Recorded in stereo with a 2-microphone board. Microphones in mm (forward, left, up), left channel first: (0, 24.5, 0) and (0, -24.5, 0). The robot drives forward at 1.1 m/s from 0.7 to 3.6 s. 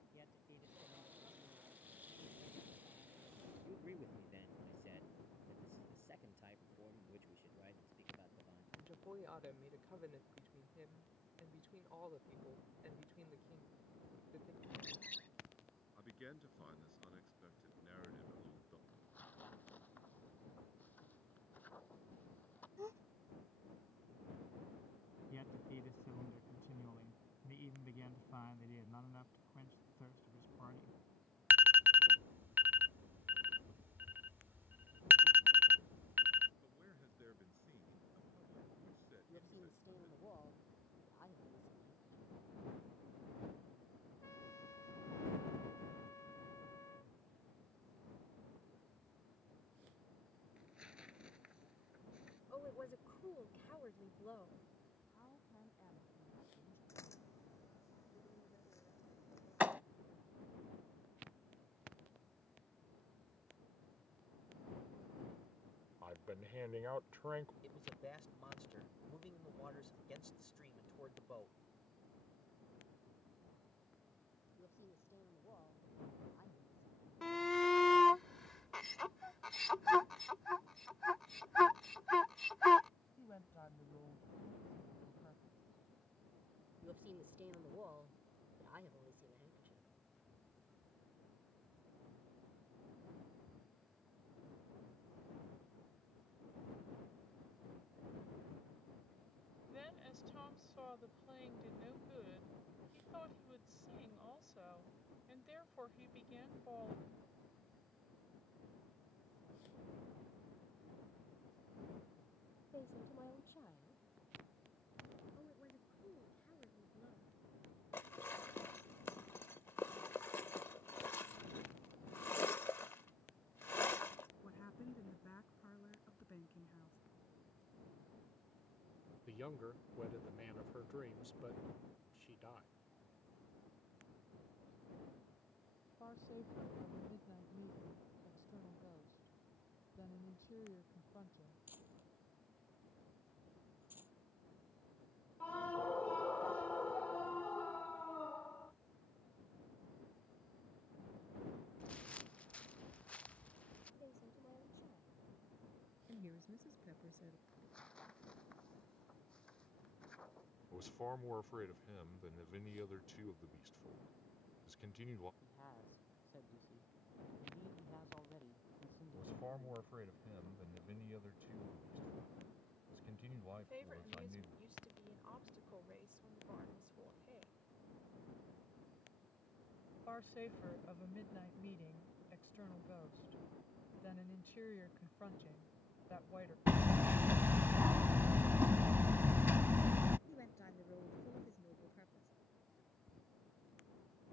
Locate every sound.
0.1 s a man speaking: 75° left (ahead or behind); by 3.5 s 55° left (ahead or behind)
3.6 s a man speaking: 55° right (ahead or behind)
8.8 s a woman speaking: 30° right (ahead or behind)
14.6 s a bird: 35° left (ahead or behind)
15.9 s a man speaking: 10° right (ahead or behind)
18.9 s tearing paper: 35° left (ahead or behind)
22.8 s a gasp: 70° right (ahead or behind)
25.3 s a man speaking: 55° left (ahead or behind)
31.5 s an alarm: 40° right (ahead or behind)
36.6 s a man speaking: 55° right (ahead or behind)
39.3 s a woman speaking: 60° left (ahead or behind)
44.2 s a trumpet: 90° left
50.6 s tearing paper: 20° right (ahead or behind)
52.5 s a woman speaking: 35° left (ahead or behind)
55.1 s a woman speaking: 50° left (ahead or behind)
56.9 s dishes clattering: 85° left
59.6 s a thud: 35° right (ahead or behind)
66.0 s a man speaking: 40° right (ahead or behind)
67.6 s a man speaking: 15° left (ahead or behind)
74.6 s a woman speaking: 55° left (ahead or behind)
77.2 s a shout: 5° left (ahead or behind)
83.2 s a woman speaking: 45° left (ahead or behind)
86.8 s a woman speaking: 40° right (ahead or behind)
99.7 s a woman speaking: 5° right (ahead or behind)
112.7 s a woman speaking: 55° left (ahead or behind)
115.3 s a woman speaking: 30° left (ahead or behind)
117.9 s dishes clattering: 55° left (ahead or behind)
124.4 s a woman speaking: 45° left (ahead or behind)
129.3 s a man speaking: centre (ahead or behind)
136.0 s a woman speaking: 75° left (ahead or behind)
141.7 s crumpling: 40° right (ahead or behind)
145.4 s a scream: 35° left (ahead or behind)
151.8 s footsteps: 25° left (ahead or behind); by 153.9 s 30° left (ahead or behind)
154.0 s a woman speaking: 80° left
156.1 s a woman speaking: 55° right (ahead or behind)
157.5 s tearing paper: 20° left (ahead or behind)
160.7 s a man speaking: centre (ahead or behind)
165.4 s a man speaking: 40° left (ahead or behind)
169.1 s a man speaking: 40° right (ahead or behind)
173.6 s a woman speaking: 25° right (ahead or behind)
180.1 s a woman speaking: 45° left (ahead or behind)
186.7 s hammering: 50° right (ahead or behind)
190.3 s a woman speaking: 85° left